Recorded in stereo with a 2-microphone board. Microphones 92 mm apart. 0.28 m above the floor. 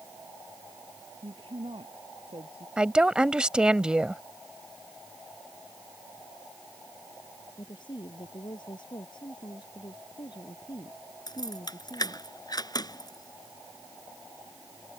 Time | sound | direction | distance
1.2 | a woman speaking | 75° right (ahead or behind) | ?
2.8 | a woman speaking | 10° right (ahead or behind) | ?
7.6 | a woman speaking | 55° left (ahead or behind) | ?
11.3 | keys jangling | 45° left (ahead or behind) | ?